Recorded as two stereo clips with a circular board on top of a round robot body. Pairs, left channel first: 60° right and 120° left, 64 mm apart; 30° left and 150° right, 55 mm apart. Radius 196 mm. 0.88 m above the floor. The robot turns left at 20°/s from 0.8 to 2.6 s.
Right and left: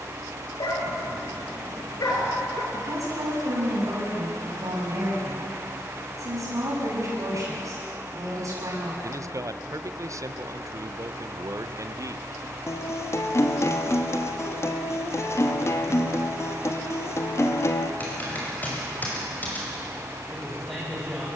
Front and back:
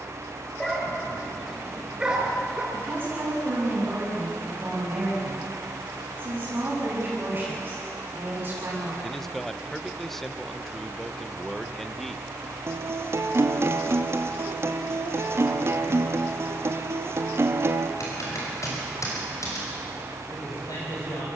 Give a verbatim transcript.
Because Californian gardening evolved in Maryland, since small British warships would sprung up. And is God perfectly simple and true both in word and deed?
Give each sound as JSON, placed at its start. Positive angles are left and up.
{"t": 0.6, "sound": "a dog barking", "azimuth_deg": -50, "distance_m": 6.0}
{"t": 2.7, "sound": "a woman speaking", "azimuth_deg": 155, "distance_m": 7.5}
{"t": 9.0, "sound": "a man speaking", "azimuth_deg": 115, "distance_m": 1.2}
{"t": 12.7, "sound": "a guitar", "azimuth_deg": -105, "distance_m": 1.2}
{"t": 18.0, "sound": "typing on a keyboard", "azimuth_deg": 5, "distance_m": 6.0}
{"t": 20.3, "sound": "a man speaking", "azimuth_deg": 25, "distance_m": 5.0}